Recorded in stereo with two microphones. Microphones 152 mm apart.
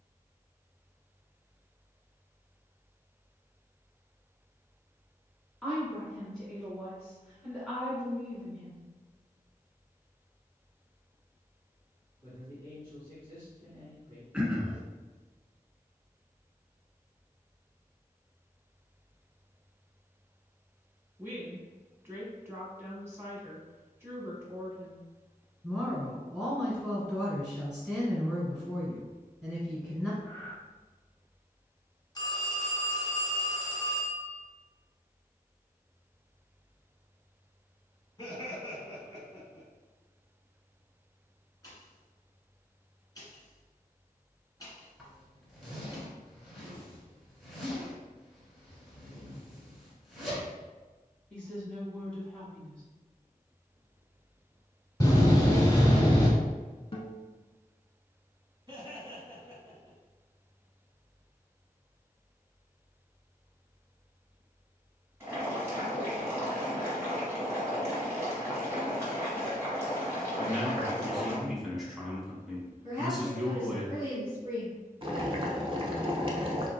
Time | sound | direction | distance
5.6 | a woman speaking | 5° left (ahead or behind) | 1.3 m
12.2 | a man speaking | 30° left (ahead or behind) | 1.6 m
14.3 | throat clearing | 10° right (ahead or behind) | 0.6 m
21.2 | a woman speaking | 15° right (ahead or behind) | 1.0 m
25.6 | a woman speaking | 5° right (ahead or behind) | 1.5 m
30.2 | breathing | 20° left (ahead or behind) | 1.7 m
32.1 | a phone ringing | 25° left (ahead or behind) | 1.0 m
38.2 | laughter | 30° left (ahead or behind) | 1.4 m
41.6 | a pop | 25° left (ahead or behind) | 1.5 m
45.0 | a zipper | 5° left (ahead or behind) | 1.6 m
51.3 | a woman speaking | 5° left (ahead or behind) | 1.6 m
55.0 | a door slam | 20° left (ahead or behind) | 1.0 m
56.9 | a guitar | 40° left (ahead or behind) | 0.6 m
58.7 | laughter | 30° right (ahead or behind) | 1.6 m
65.2 | boiling | 15° right (ahead or behind) | 1.5 m
70.4 | a man speaking | centre (ahead or behind) | 1.2 m
72.8 | a woman speaking | 40° left (ahead or behind) | 1.8 m
75.0 | boiling | 35° right (ahead or behind) | 0.6 m